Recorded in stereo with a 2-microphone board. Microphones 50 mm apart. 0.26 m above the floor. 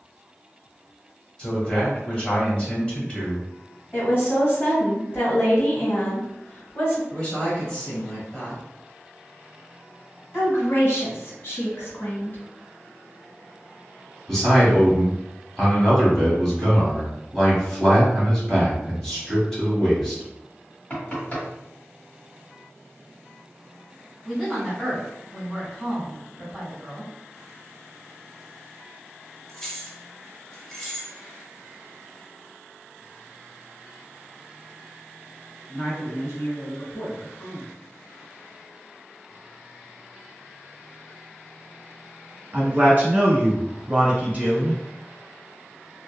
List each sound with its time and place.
1.4 s a man speaking: 20° left (ahead or behind), 1.2 m
3.9 s a woman speaking: 35° left (ahead or behind), 1.6 m
7.1 s a woman speaking: 20° left (ahead or behind), 0.9 m
10.3 s a woman speaking: 50° left (ahead or behind), 1.6 m
14.3 s a man speaking: 10° left (ahead or behind), 1.3 m
20.9 s knocking: 30° left (ahead or behind), 1.3 m
24.2 s a woman speaking: 15° left (ahead or behind), 1.3 m
29.5 s keys jangling: 10° left (ahead or behind), 0.7 m
35.7 s a man speaking: 40° left (ahead or behind), 1.7 m
42.5 s a man speaking: 35° right (ahead or behind), 1.1 m